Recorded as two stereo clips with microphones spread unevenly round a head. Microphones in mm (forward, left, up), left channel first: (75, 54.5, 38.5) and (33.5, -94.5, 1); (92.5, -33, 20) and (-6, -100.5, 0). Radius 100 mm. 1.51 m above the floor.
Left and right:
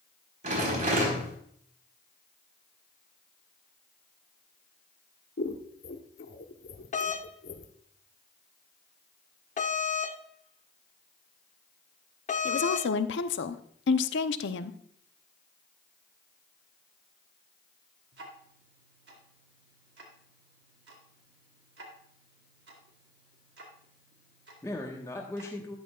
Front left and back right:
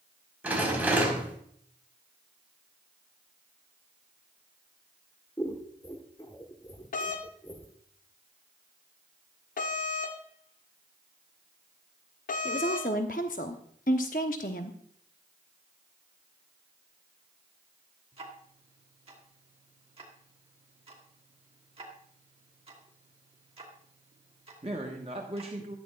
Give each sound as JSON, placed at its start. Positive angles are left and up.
{"t": 0.4, "sound": "a rattle", "azimuth_deg": -70, "distance_m": 4.5}
{"t": 5.4, "sound": "scissors", "azimuth_deg": 105, "distance_m": 1.1}
{"t": 6.9, "sound": "a doorbell", "azimuth_deg": 30, "distance_m": 1.0}
{"t": 12.4, "sound": "a woman speaking", "azimuth_deg": 85, "distance_m": 0.7}
{"t": 18.1, "sound": "ticking", "azimuth_deg": -110, "distance_m": 2.5}
{"t": 24.6, "sound": "a man speaking", "azimuth_deg": 150, "distance_m": 1.2}